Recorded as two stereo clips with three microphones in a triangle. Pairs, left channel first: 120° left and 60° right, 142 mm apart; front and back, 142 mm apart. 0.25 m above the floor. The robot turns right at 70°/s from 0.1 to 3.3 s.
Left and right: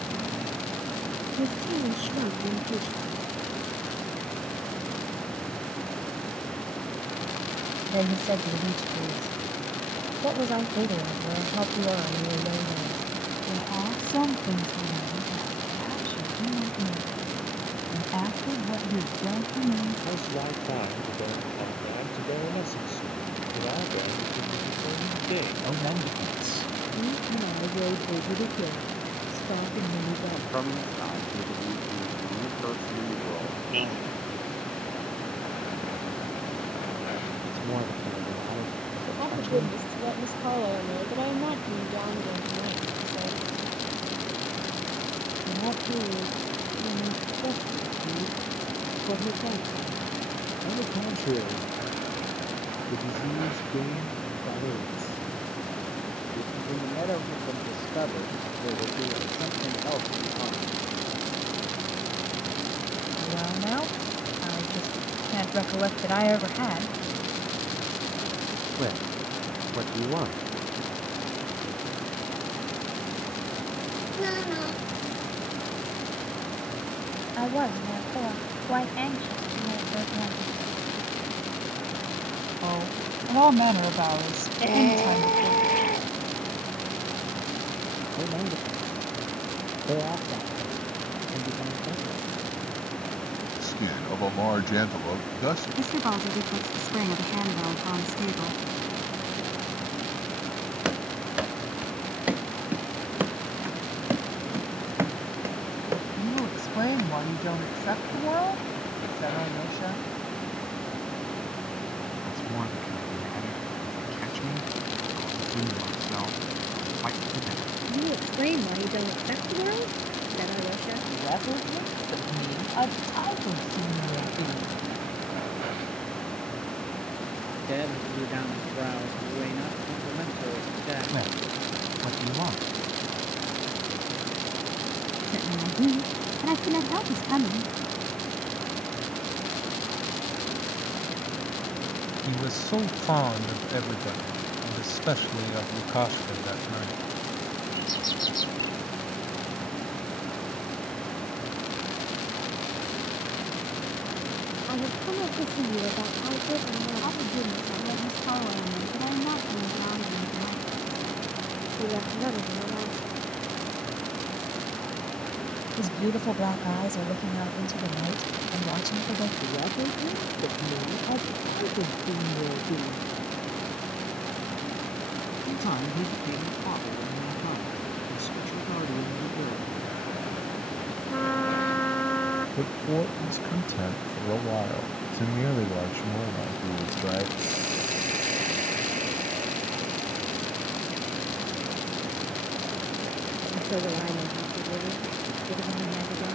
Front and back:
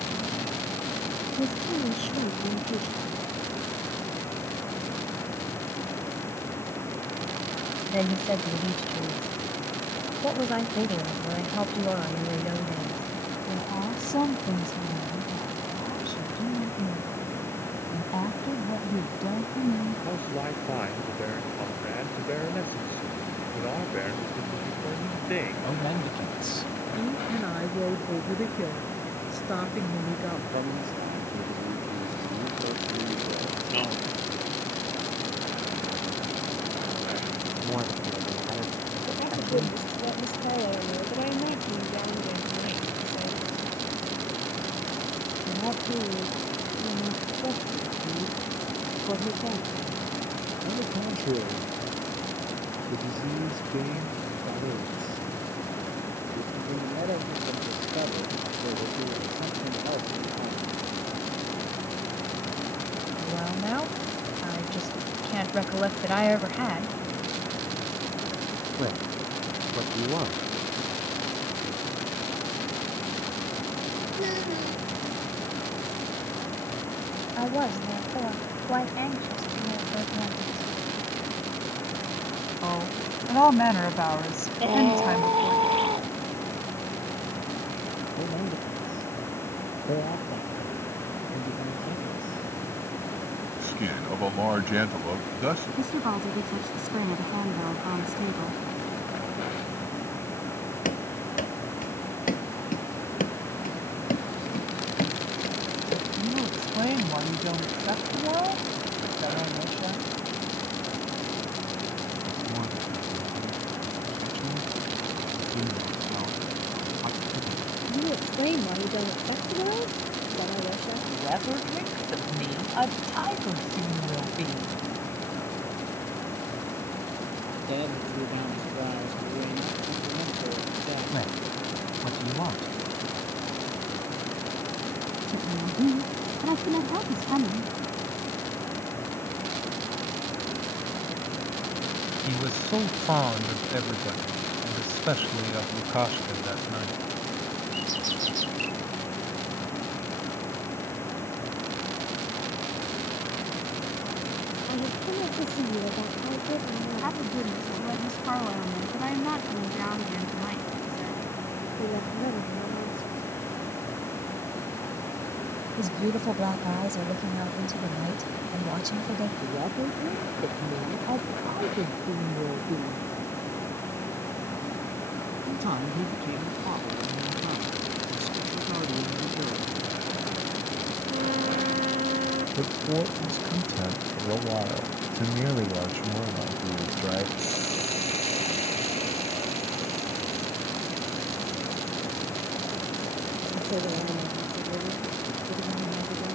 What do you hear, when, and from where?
1.4 s a woman speaking: 75° right; by 3.2 s 50° left
7.9 s a woman speaking: 70° right
13.5 s a woman speaking: 45° left
20.1 s a man speaking: 75° left
25.6 s a man speaking: 30° right
27.0 s a woman speaking: 90° left
30.5 s a man speaking: 165° right
33.7 s a man speaking: 75° right
37.4 s a man speaking: 105° right
39.2 s a woman speaking: 5° right
45.5 s a woman speaking: 70° left
50.6 s a man speaking: 155° left
56.5 s a man speaking: straight behind
63.2 s a woman speaking: 85° left
68.8 s a man speaking: 120° right
74.1 s a child speaking: 155° right
77.4 s a woman speaking: 50° left
82.6 s a woman speaking: 60° right
84.6 s a scream: 130° left
88.2 s a man speaking: 20° left
93.5 s a man speaking: 125° left
95.8 s a woman speaking: 125° right
100.8 s running footsteps: 25° left; by 107.1 s 10° left
106.2 s a woman speaking: 165° left
112.2 s a man speaking: 150° right
117.9 s a woman speaking: 50° right
121.1 s a woman speaking: 100° left
127.7 s a man speaking: 140° right
131.1 s a man speaking: 30° right
135.3 s a woman speaking: 130° right
142.3 s a man speaking: 130° left
147.7 s a bird: straight behind
154.7 s a woman speaking: 40° left
157.0 s a woman speaking: 85° left
161.8 s a woman speaking: 20° left
165.8 s a woman speaking: 150° left
169.4 s a woman speaking: 130° left
175.5 s a man speaking: 145° left
181.1 s a trumpet: 165° right
182.6 s a man speaking: 150° left
187.4 s boiling: 40° right
193.5 s a woman speaking: 140° right